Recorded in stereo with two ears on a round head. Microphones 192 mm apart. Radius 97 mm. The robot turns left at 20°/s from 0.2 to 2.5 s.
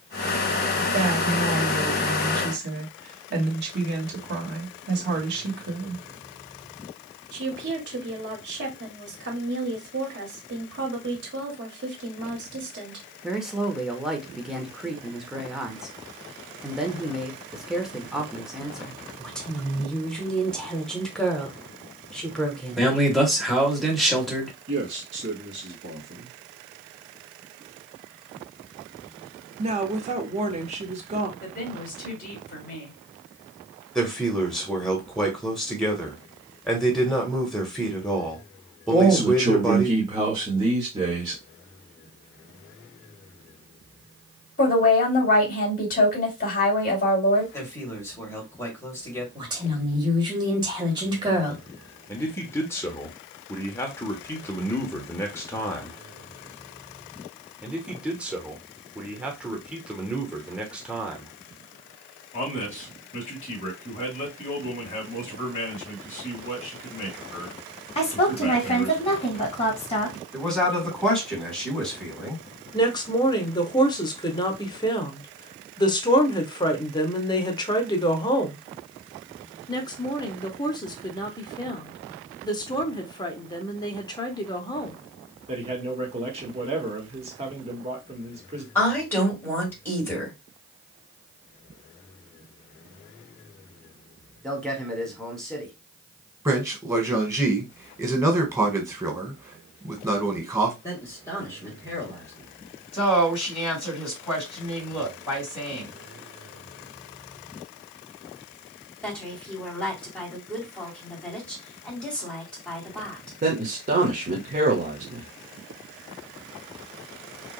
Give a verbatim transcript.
"That now," she said, and then she began to cry as hard as she could. She appeared to be a large ship and was coming nearly athwart us, being probably twelve or fifteen miles distant. Very slowly a light began to creep in his gray eyes, and then he made the scarcely obvious answer. What an unusually intelligent girl, she broke in. Family thus housed and sheltered. Yes, said Missus Boffin. Now, without warning, she was gone. The thing was too deep for me. Their feelers were held quite close together, and they did not move their feet at all. Only all the children keep house in these days. For the way on the right hand betokeneth the highway of our Lord. Their feelers were held quite close together. What an unusually intelligent girl. And if he did so, would he have to repeat the maneuver the next time? And if he did so, would he have to repeat the maneuver the next time? On this, Mister Tebrick, who had let the old woman have most of her management to see what she could make of her, I spoke to my friends of nothing but Klopstock. It was out of the question as she was feeling. Next morning, the horses could not be found. The storm had frightened them, and they had tried to go home. Next morning, the horses could not be found. The storm had frightened them, and they had tried to go home. That he had no recollection whatever of his having been brought from his prison. I don't want either. They'll get him at his home city. French La Jongie is another potted thriller with not only cough. That astonishment paralyzed him. So she answered his questioning look by saying, better if he were liked by the good folk in the village and disliked by the bad. That astonishment paralyzed me.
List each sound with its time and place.
0.9 s a woman speaking: 35° right, 1.6 m; by 6.0 s 70° right, 1.6 m
7.3 s a woman speaking: 55° right (ahead or behind), 1.8 m
13.2 s a man speaking: centre (ahead or behind), 0.9 m
19.2 s a woman speaking: 5° left (ahead or behind), 0.9 m
22.8 s a man speaking: centre (ahead or behind), 1.7 m
24.7 s a man speaking: 60° right (ahead or behind), 1.9 m
29.6 s a woman speaking: 30° right (ahead or behind), 0.9 m
31.4 s a woman speaking: 40° left (ahead or behind), 1.7 m
34.0 s a man speaking: centre (ahead or behind), 1.0 m
38.9 s a man speaking: 20° right (ahead or behind), 1.3 m
44.6 s a woman speaking: 40° left (ahead or behind), 2.5 m
47.5 s a man speaking: 15° left (ahead or behind), 2 m
49.4 s a woman speaking: 20° right (ahead or behind), 1.9 m
52.1 s a man speaking: 10° left (ahead or behind), 0.9 m
57.6 s a man speaking: 5° right (ahead or behind), 1.0 m
62.3 s a man speaking: 20° left (ahead or behind), 2.5 m
68.0 s a woman speaking: 30° left (ahead or behind), 2.5 m
70.3 s a man speaking: 5° left (ahead or behind), 3 m
72.7 s a woman speaking: 20° left (ahead or behind), 0.8 m
79.7 s a woman speaking: 20° left (ahead or behind), 0.9 m
85.5 s a man speaking: 30° right (ahead or behind), 1.2 m
88.8 s a woman speaking: 10° left (ahead or behind), 3 m
94.4 s a man speaking: 5° left (ahead or behind), 1.3 m
96.5 s a man speaking: 15° right (ahead or behind), 1.3 m
100.8 s a man speaking: 15° left (ahead or behind), 2 m
102.9 s a woman speaking: 25° left (ahead or behind), 3 m
109.0 s a woman speaking: 5° left (ahead or behind), 2.5 m
113.4 s a man speaking: 40° right (ahead or behind), 1.1 m